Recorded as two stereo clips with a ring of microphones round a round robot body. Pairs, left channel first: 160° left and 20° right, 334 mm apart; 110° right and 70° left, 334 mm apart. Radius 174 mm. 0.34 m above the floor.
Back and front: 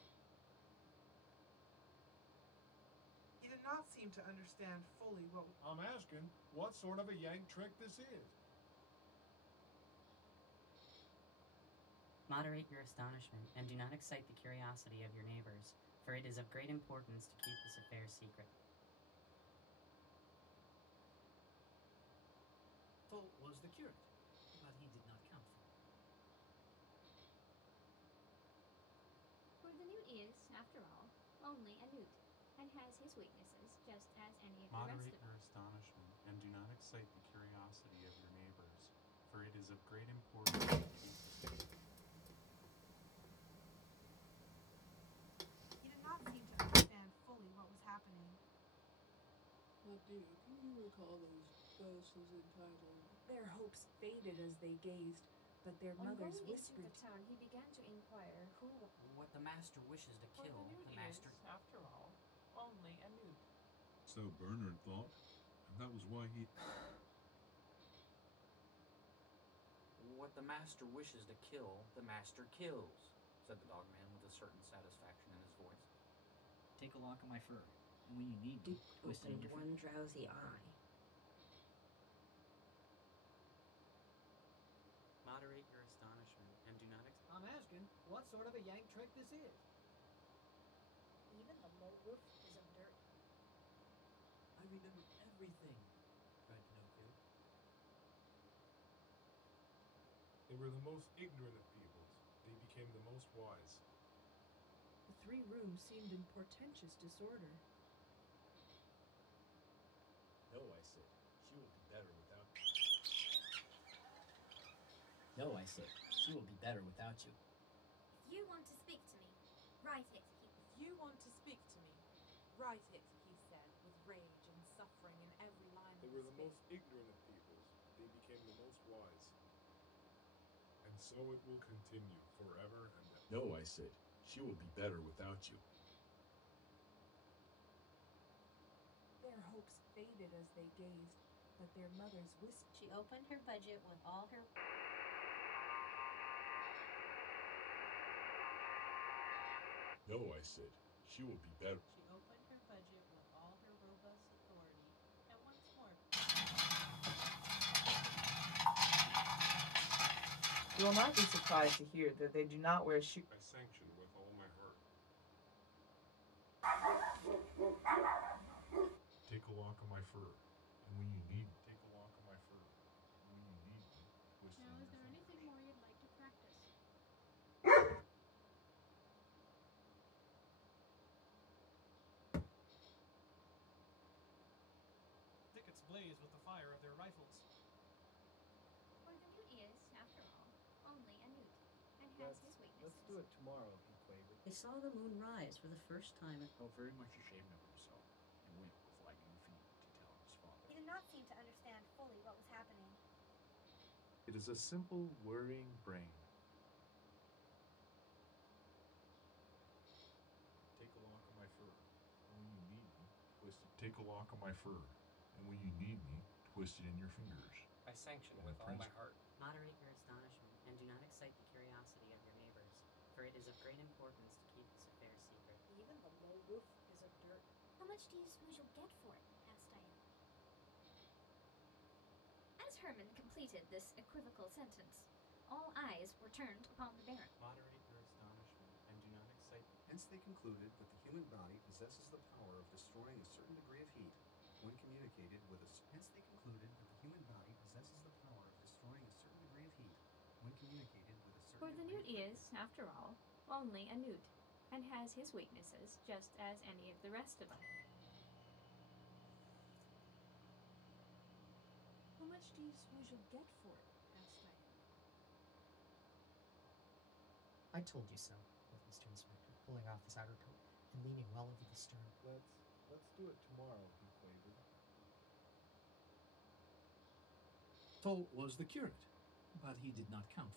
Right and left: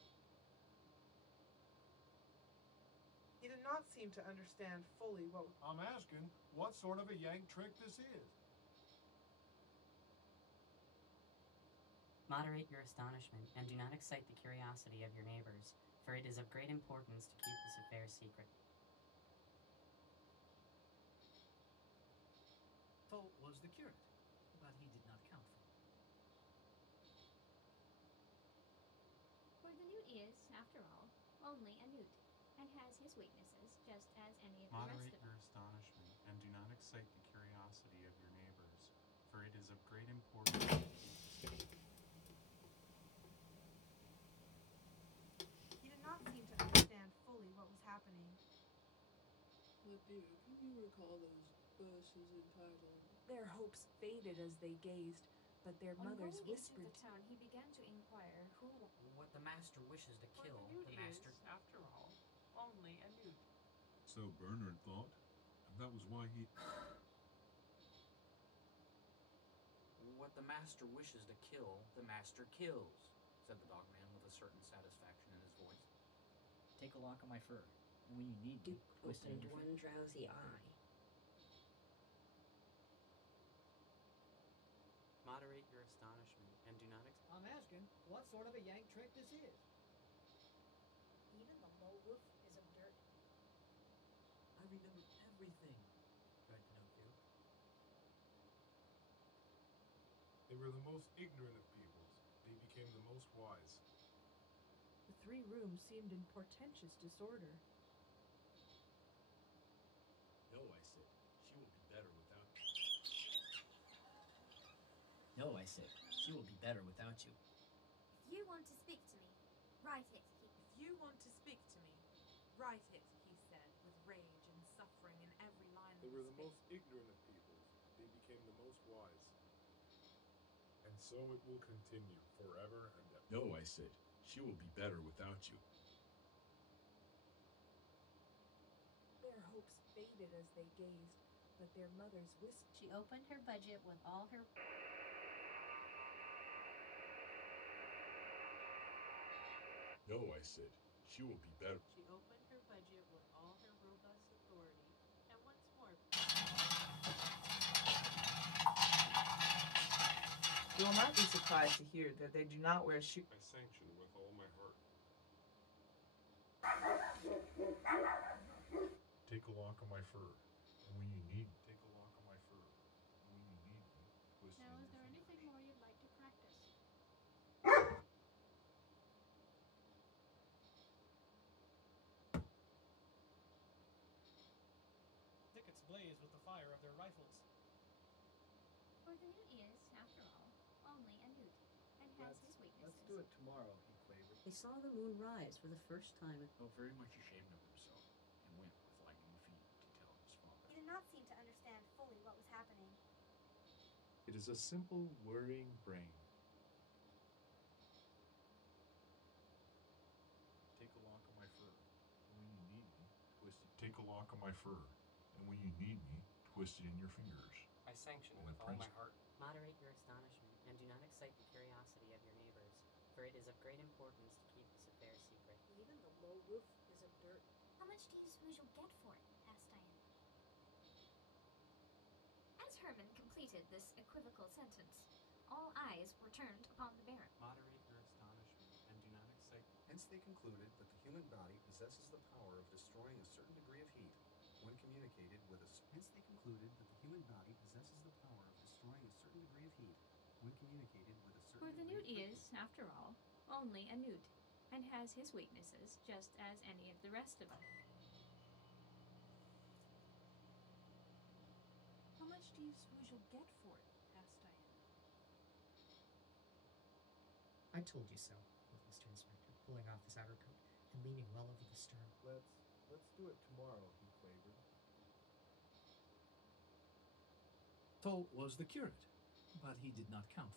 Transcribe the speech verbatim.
He did not seem to understand fully what... I'm asking what sort of a yank trick this is. Moderate your astonishment, and do not excite the curiosity of your neighbors, for it is of great importance to keep this affair secret. So was the curate, but he did not count for it. For the newt is, after all, only a newt, and has his weaknesses, just as any of the rest of them. Moderate your astonishment, and do not excite the curiosity of your neighbors, for it is of great importance to keep this secret. He did not seem to understand fully what was happening. What do you, can you recall those verses entitled, "Their hopes faded as they gazed, but their On mothers whispered." Into the town, he began to inquire who... What the master wishes to kill, well, the, the master... Is, after all, only a newt. So Bernard thought, and that was why he... What the master wishes to kill, the master kills, said the dogman with a certain satisfaction in his voice. Take a lock of my fur, and when you need to, twist it in your one drowsy eye. Moderate your astonishment, and do not... Ex I'm asking what sort of a yank trick this is. Even the low roof is of dirt. I remember everything, cried Pinocchio. They were the most ignorant of peoples. They became the most wise. The three rooms seemed in portentous disorder. No, I said. She will be better without you. No, I said. She will be better without you. If you want to speak to me, write it. He... If you want to speak to me, write it, he said, with rage and suffering in every line of his speech. They were the most ignorant of peoples. They became the most wise. And so it will continue forever and ever. No, I said. She will be better without you. Their hopes faded as they gazed, but their mothers whispered. She opened her budget with all her... No, I said. She will be better. She opened her budget with all her robust authority, and once more... You will not be surprised to hear that they do not wear shoes. I sanction with all my heart. Take a lock of my fur, and when you need, take a lock of my fur. And when you need me, twist it in your fingers. Now, is there anything more you'd like to practice? Thickets blaze with the fire of their rifles. For the newt is, after all, only a newt, and has let's, his weaknesses. Let's do it tomorrow, he quavered. They saw the moon rise for the first time. Felt very much ashamed of himself, and went with lagging feet to tell his father. He did not seem to understand fully what was happening. It is a simple, worrying brain. Take a lock of my fur, and when you need me, twist it. Take a lock of my fur, and when you need me, twist it in your fingers. I sanction and with all my heart. Moderate your astonishment, and do not excite the curiosity of your neighbors, for it is of great importance to keep this affair secret. Even the low roof is of dirt. How much do you suppose you'll get for it? Asked Diana. As Hermann completed this equivocal sentence, all eyes were turned upon the Baron. Moderate your astonishment, and do not excite... Hence they concluded that the human body possesses the power of destroying a certain degree of heat when communicated with a... Hence they concluded that the human body possesses the power of destroying a certain degree of heat when communicated with a certain... For the newt is, after all, only a newt, and has his weaknesses, just as any of the rest of them. How much do you suppose you'll get for it? Asked Diana. I told you so, with Mister Inspector, pulling off his outer coat and leaning well over the stern. Let's, let's do it tomorrow, he quavered. So was the curate, but he did not count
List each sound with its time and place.
3.4 s a woman speaking: 20° right, 1.3 m
5.6 s a man speaking: 135° right, 1.7 m
12.3 s a man speaking: 135° right, 1.7 m
17.4 s a clink: 155° right, 1.5 m
23.1 s a man speaking: 135° right, 2.0 m
29.6 s a woman speaking: 145° right, 1.2 m
34.7 s a man speaking: 125° right, 2 m
40.5 s a door slam: 85° right, 0.6 m
45.8 s a woman speaking: 25° right, 1.5 m
49.8 s a woman speaking: 80° right, 1.4 m
53.3 s a woman speaking: 20° right, 1.2 m
56.0 s a woman speaking: 115° right, 1.8 m
59.0 s a man speaking: 150° right, 2 m
60.4 s a woman speaking: 120° right, 2 m
64.1 s a man speaking: 160° right, 2.5 m
66.5 s breathing: 130° right, 1.8 m
70.0 s a man speaking: 105° right, 1.5 m
76.8 s a man speaking: 165° right, 1.6 m
78.6 s a woman speaking: 65° right, 1.3 m
85.2 s a man speaking: 160° left, 1.0 m
87.3 s a man speaking: 80° right, 1.0 m
91.3 s a woman speaking: 115° right, 2.0 m
94.6 s a man speaking: 170° right, 2 m
100.5 s a man speaking: 110° right, 2 m
105.1 s a woman speaking: 15° right, 1.0 m
110.5 s a man speaking: 100° right, 1.4 m
112.5 s a bird: 10° right, 0.6 m
115.3 s a man speaking: 125° right, 1.6 m
118.1 s a woman speaking: 5° right, 1.4 m
120.6 s a woman speaking: 135° right, 1.0 m
126.0 s a man speaking: 170° left, 0.9 m
130.8 s a man speaking: 175° right, 1.3 m
133.3 s a man speaking: 130° right, 1.1 m
139.2 s a woman speaking: 155° right, 1.7 m
142.7 s a woman speaking: 130° right, 2.0 m
144.6 s a buzzer: 135° left, 0.6 m
150.1 s a man speaking: 80° right, 1.5 m
151.9 s a woman speaking: 120° right, 2 m
156.1 s dripping: 115° right, 2 m
160.8 s a woman speaking: 110° right, 1.6 m
163.3 s a man speaking: 55° right, 1.7 m
166.6 s a dog barking: 50° right, 0.7 m
169.3 s a man speaking: 155° right, 2.0 m
171.6 s a man speaking: 115° right, 1.8 m
174.6 s a woman speaking: 160° left, 1.6 m
177.6 s a dog barking: 135° right, 1.6 m
182.3 s a thud: 125° right, 1.1 m
185.5 s a man speaking: 175° right, 1.3 m
189.1 s a woman speaking: 140° right, 2 m
192.2 s a man speaking: 135° right, 1.4 m
194.4 s a woman speaking: 175° left, 1.7 m
196.6 s a man speaking: 125° right, 1.2 m
200.7 s a woman speaking: 115° right, 2 m
204.3 s a man speaking: 125° right, 0.9 m
210.8 s a man speaking: 130° right, 1.7 m
213.8 s a man speaking: 110° right, 2.0 m
217.9 s a man speaking: 110° right, 1.9 m
219.4 s a man speaking: straight behind, 1.1 m
225.7 s a woman speaking: 165° right, 1.5 m
227.8 s a woman speaking: 130° right, 1.9 m
232.6 s a woman speaking: 105° right, 2 m
237.4 s a man speaking: 145° right, 1.7 m
239.9 s a man speaking: 155° right, 1.8 m
245.9 s a man speaking: 140° right, 2.0 m
251.6 s a woman speaking: 100° right, 1.3 m
257.5 s a microwave: 140° right, 1.6 m
262.2 s a woman speaking: 90° right, 1.3 m
267.7 s a man speaking: 50° left, 1.1 m
272.2 s a man speaking: 40° right, 1.4 m
278.0 s a man speaking: 65° right, 1.0 m